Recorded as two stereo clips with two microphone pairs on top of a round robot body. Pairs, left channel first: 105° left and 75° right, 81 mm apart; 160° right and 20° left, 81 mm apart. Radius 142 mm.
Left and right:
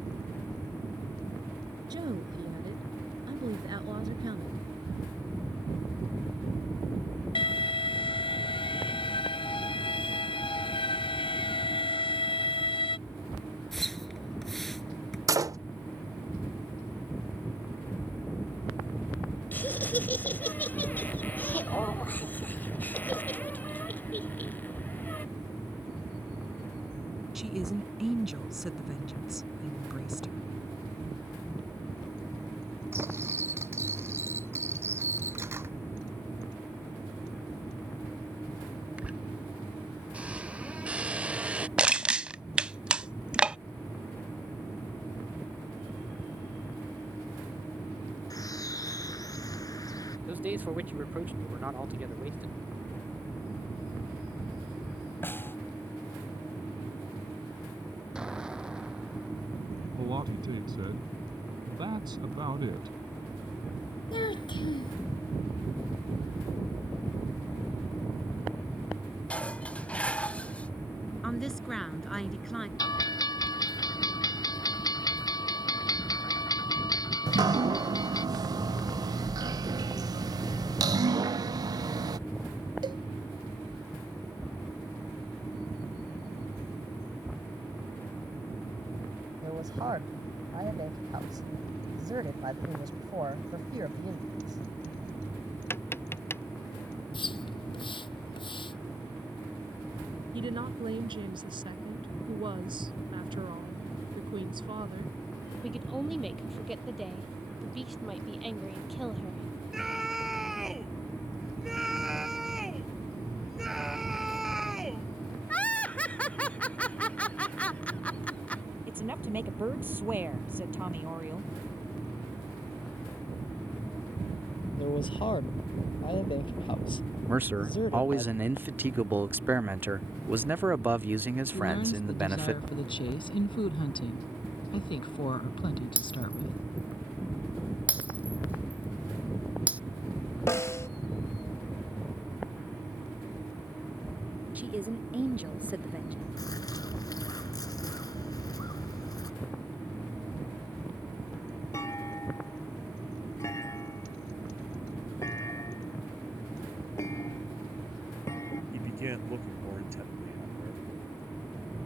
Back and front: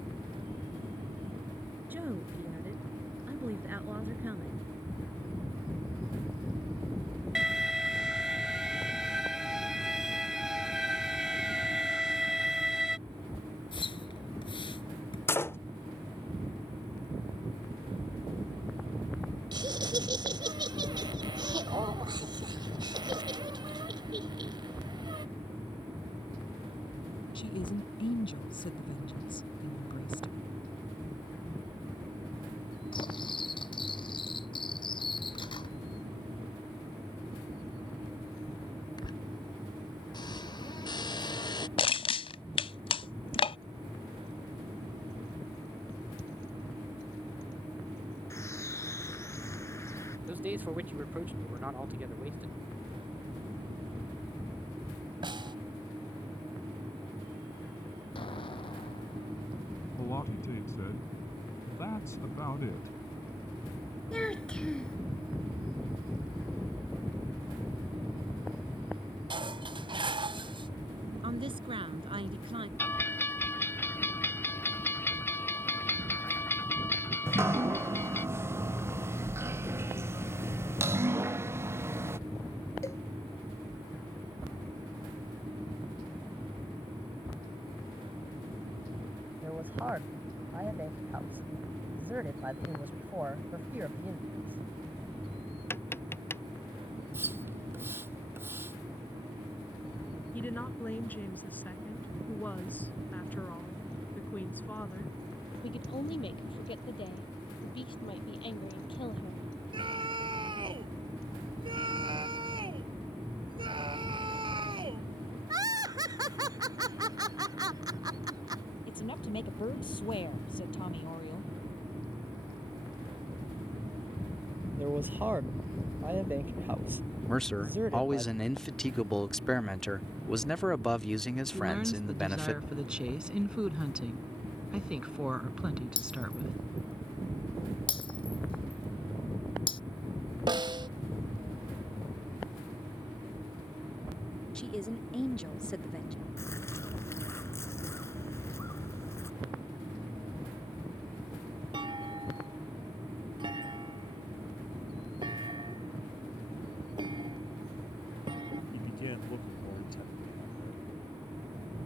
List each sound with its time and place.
1.9 s a woman speaking: 45° right
7.3 s an alarm: 105° left
13.7 s a splash: 170° right
15.3 s a door slam: 105° right
19.5 s laughter: 35° left
27.4 s a woman speaking: 160° right
32.9 s cutlery clinking: 135° right
39.0 s a squeak: 145° right
41.8 s crushing: 155° right
48.3 s a bird: 145° left
50.3 s a man speaking: 35° right
55.2 s a snare drum: 40° left
58.1 s an explosion: 155° right
60.0 s a man speaking: 100° right
64.1 s a child speaking: 125° left
69.3 s dishes clattering: 30° left
71.2 s a woman speaking: 20° left
72.8 s a bell: 140° left
77.3 s dripping: 40° right
82.8 s a cowbell: 100° right
89.4 s a man speaking: 45° right
95.7 s tapping: 155° left
97.1 s a splash: 85° left
100.3 s a woman speaking: 90° right
105.6 s a woman speaking: 165° right
109.7 s a scream: 10° left
115.5 s laughter: 30° left
118.9 s a woman speaking: 145° right
124.8 s a man speaking: 90° left
127.3 s a man speaking: 80° right
131.5 s a woman speaking: 100° left
136.0 s breaking glass: 150° right
140.5 s a snare drum: 45° left
144.6 s a woman speaking: 95° right
146.4 s a bird: 145° left
151.7 s a clunk: 45° left
158.7 s a man speaking: 130° right